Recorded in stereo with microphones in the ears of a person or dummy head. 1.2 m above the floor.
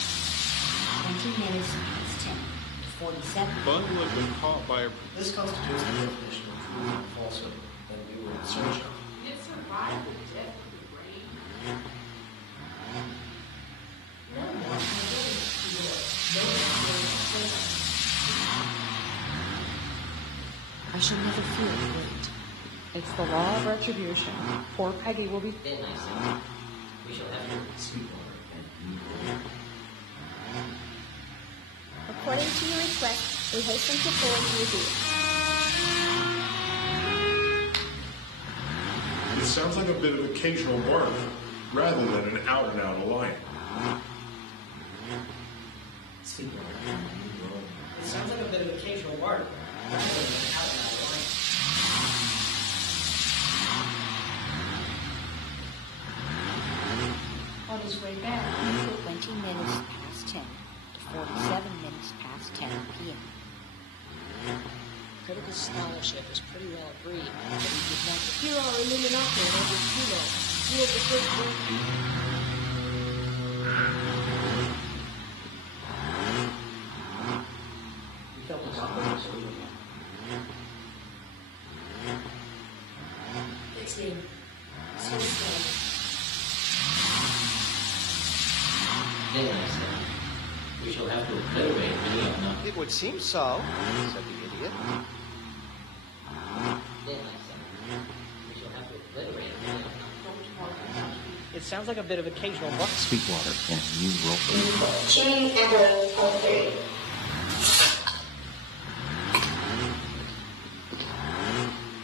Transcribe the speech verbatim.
twenty minutes past ten, forty-seven. Bundle had been caught by a... This constitutes the definition of true falsehood that we were in search of. It survived the death of the brain. No one has no one. I shall never feel great. It's the law of retribution. Poor Peggy will be... Then I said, we shall have to sleep on her. According to your request, we hasten to forward you deed. It sounds like a bit of occasional bark, rather than an out-and-out alliance. Sleep on her. It sounds like a bit of occasional bark, rather than an out-and-out alliance. On his way back, twenty minutes past ten to forty-seven minutes past ten p m Critical scholarship is pretty well agreed that he did not. Here are Illuminati and over Kilo, two of the first world. You felt the doctor so again. Sixteen. So slow. Then I said, we shall have to obliterate many of them. It would seem so, said the idiot. Then I said, we shall have to obliterate many of them. It sounds like a bit of occasional luck. Sweetwater, and you roll. Tuning echo all three.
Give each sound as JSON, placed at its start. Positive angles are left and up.
{"t": 1.0, "sound": "a woman speaking", "side_deg": 40, "distance_m": 2.5}
{"t": 3.5, "sound": "a man speaking", "side_deg": 65, "distance_m": 0.7}
{"t": 5.1, "sound": "a man speaking", "side_deg": 90, "distance_m": 5.0}
{"t": 9.2, "sound": "a woman speaking", "side_deg": 85, "distance_m": 4.5}
{"t": 14.3, "sound": "a woman speaking", "side_deg": 65, "distance_m": 4.5}
{"t": 20.9, "sound": "a woman speaking", "side_deg": -70, "distance_m": 0.5}
{"t": 22.9, "sound": "a woman speaking", "side_deg": -10, "distance_m": 0.6}
{"t": 25.6, "sound": "a man speaking", "side_deg": 60, "distance_m": 5.0}
{"t": 27.8, "sound": "a man speaking", "side_deg": 85, "distance_m": 6.0}
{"t": 32.1, "sound": "a woman speaking", "side_deg": -20, "distance_m": 0.8}
{"t": 35.0, "sound": "a violin", "side_deg": 80, "distance_m": 8.5}
{"t": 37.7, "sound": "a finger snap", "side_deg": -35, "distance_m": 1.5}
{"t": 39.3, "sound": "a man speaking", "side_deg": 75, "distance_m": 2.0}
{"t": 46.2, "sound": "a man speaking", "side_deg": -55, "distance_m": 5.0}
{"t": 48.0, "sound": "a man speaking", "side_deg": 80, "distance_m": 5.0}
{"t": 57.7, "sound": "a woman speaking", "side_deg": 0, "distance_m": 3.0}
{"t": 59.0, "sound": "a woman speaking", "side_deg": 15, "distance_m": 0.6}
{"t": 65.2, "sound": "a woman speaking", "side_deg": 30, "distance_m": 0.9}
{"t": 68.4, "sound": "a woman speaking", "side_deg": -30, "distance_m": 0.5}
{"t": 71.7, "sound": "singing", "side_deg": -25, "distance_m": 4.0}
{"t": 73.6, "sound": "breathing", "side_deg": -35, "distance_m": 0.8}
{"t": 78.3, "sound": "a man speaking", "side_deg": -15, "distance_m": 2.5}
{"t": 83.7, "sound": "a woman speaking", "side_deg": 65, "distance_m": 4.5}
{"t": 89.3, "sound": "a man speaking", "side_deg": 70, "distance_m": 7.0}
{"t": 92.6, "sound": "a man speaking", "side_deg": 15, "distance_m": 0.7}
{"t": 97.0, "sound": "a man speaking", "side_deg": -20, "distance_m": 3.5}
{"t": 100.2, "sound": "a woman speaking", "side_deg": 15, "distance_m": 4.5}
{"t": 101.5, "sound": "a man speaking", "side_deg": 5, "distance_m": 0.7}
{"t": 103.0, "sound": "a man speaking", "side_deg": 5, "distance_m": 0.5}
{"t": 104.5, "sound": "chewing", "side_deg": -45, "distance_m": 4.0}
{"t": 108.0, "sound": "chewing", "side_deg": -25, "distance_m": 1.1}